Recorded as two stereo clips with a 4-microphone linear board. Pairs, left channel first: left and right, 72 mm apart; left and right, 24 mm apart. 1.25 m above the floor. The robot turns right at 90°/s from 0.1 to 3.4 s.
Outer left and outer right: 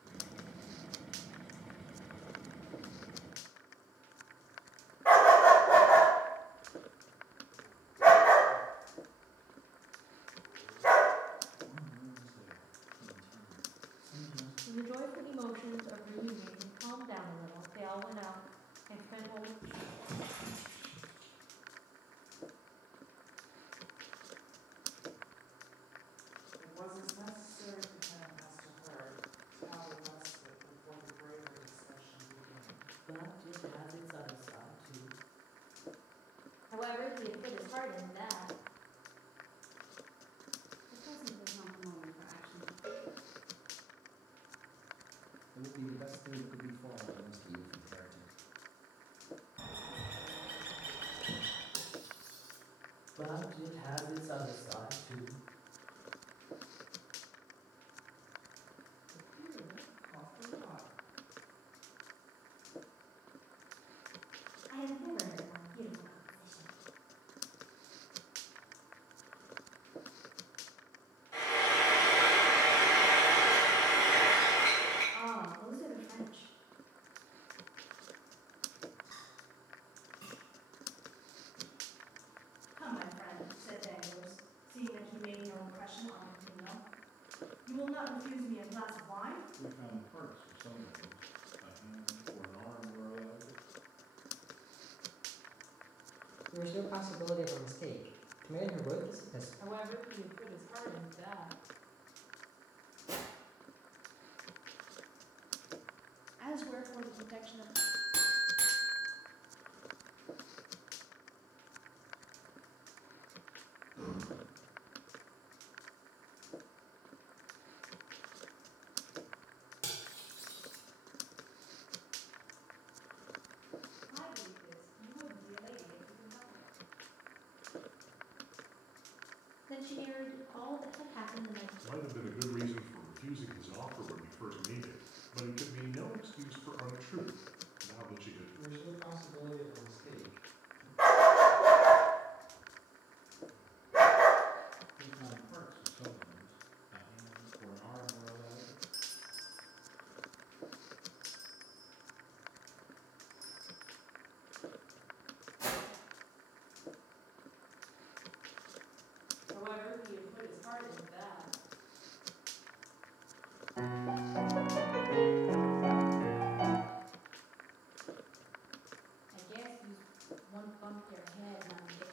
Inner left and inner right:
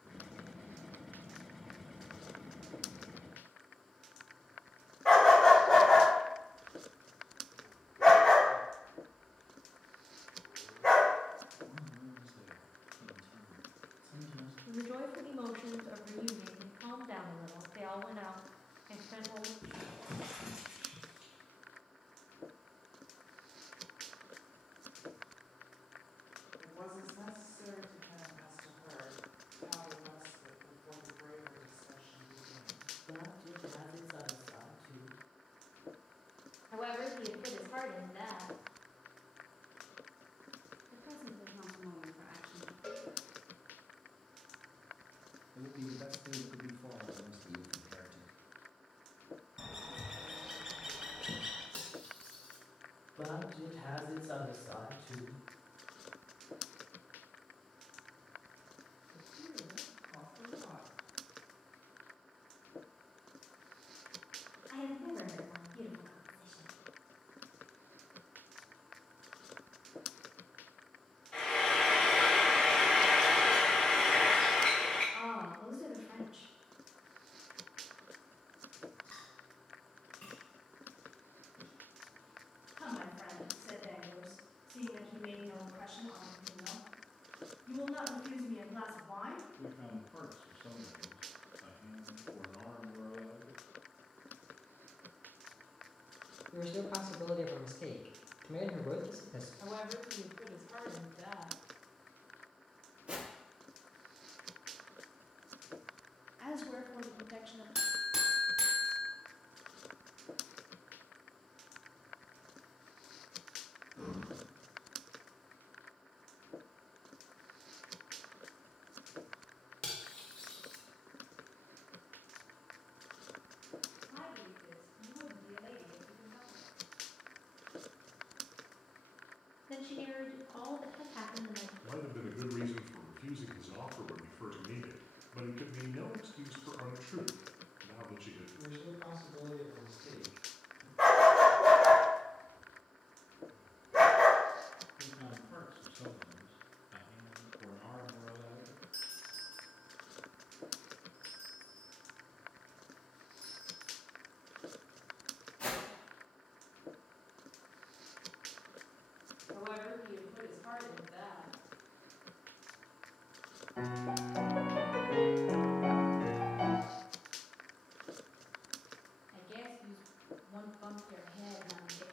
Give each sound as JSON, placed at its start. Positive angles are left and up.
{"t": 5.0, "sound": "a dog barking", "side_deg": 20, "distance_m": 0.9}
{"t": 11.7, "sound": "a man speaking", "side_deg": -50, "distance_m": 1.5}
{"t": 14.7, "sound": "a woman speaking", "side_deg": -70, "distance_m": 0.7}
{"t": 19.6, "sound": "crumpling", "side_deg": -35, "distance_m": 2.0}
{"t": 26.6, "sound": "a woman speaking", "side_deg": 70, "distance_m": 1.4}
{"t": 33.1, "sound": "a man speaking", "side_deg": 5, "distance_m": 0.9}
{"t": 36.7, "sound": "a woman speaking", "side_deg": 65, "distance_m": 1.5}
{"t": 40.9, "sound": "a woman speaking", "side_deg": -60, "distance_m": 0.7}
{"t": 42.8, "sound": "a cowbell", "side_deg": 35, "distance_m": 0.6}
{"t": 45.5, "sound": "a man speaking", "side_deg": -60, "distance_m": 0.6}
{"t": 49.6, "sound": "a bird", "side_deg": -25, "distance_m": 0.6}
{"t": 51.7, "sound": "cutlery clinking", "side_deg": 65, "distance_m": 1.2}
{"t": 53.2, "sound": "a man speaking", "side_deg": 50, "distance_m": 1.6}
{"t": 59.1, "sound": "a woman speaking", "side_deg": -55, "distance_m": 1.3}
{"t": 64.7, "sound": "a woman speaking", "side_deg": 55, "distance_m": 1.3}
{"t": 71.3, "sound": "frying", "side_deg": 45, "distance_m": 1.4}
{"t": 75.1, "sound": "a woman speaking", "side_deg": -20, "distance_m": 1.3}
{"t": 79.0, "sound": "chewing", "side_deg": 80, "distance_m": 2.0}
{"t": 82.8, "sound": "a woman speaking", "side_deg": 10, "distance_m": 1.5}
{"t": 89.6, "sound": "a man speaking", "side_deg": 60, "distance_m": 0.7}
{"t": 96.5, "sound": "a man speaking", "side_deg": 40, "distance_m": 0.8}
{"t": 99.6, "sound": "a woman speaking", "side_deg": -35, "distance_m": 0.9}
{"t": 103.1, "sound": "a whoosh", "side_deg": -55, "distance_m": 0.7}
{"t": 106.4, "sound": "a woman speaking", "side_deg": -10, "distance_m": 0.6}
{"t": 107.8, "sound": "a buzzer", "side_deg": -25, "distance_m": 1.0}
{"t": 114.0, "sound": "breathing", "side_deg": 0, "distance_m": 1.3}
{"t": 119.8, "sound": "cutlery clinking", "side_deg": 40, "distance_m": 0.8}
{"t": 124.1, "sound": "a woman speaking", "side_deg": 55, "distance_m": 1.6}
{"t": 129.7, "sound": "a woman speaking", "side_deg": 55, "distance_m": 1.0}
{"t": 131.8, "sound": "a man speaking", "side_deg": -15, "distance_m": 0.6}
{"t": 138.6, "sound": "a man speaking", "side_deg": 50, "distance_m": 1.4}
{"t": 141.0, "sound": "a dog barking", "side_deg": 5, "distance_m": 1.2}
{"t": 145.0, "sound": "a man speaking", "side_deg": 70, "distance_m": 1.6}
{"t": 148.9, "sound": "a doorbell", "side_deg": 50, "distance_m": 1.7}
{"t": 155.6, "sound": "a whoosh", "side_deg": 55, "distance_m": 1.3}
{"t": 159.5, "sound": "a woman speaking", "side_deg": -20, "distance_m": 1.9}
{"t": 163.8, "sound": "a piano", "side_deg": -40, "distance_m": 0.9}
{"t": 169.3, "sound": "a woman speaking", "side_deg": 85, "distance_m": 1.6}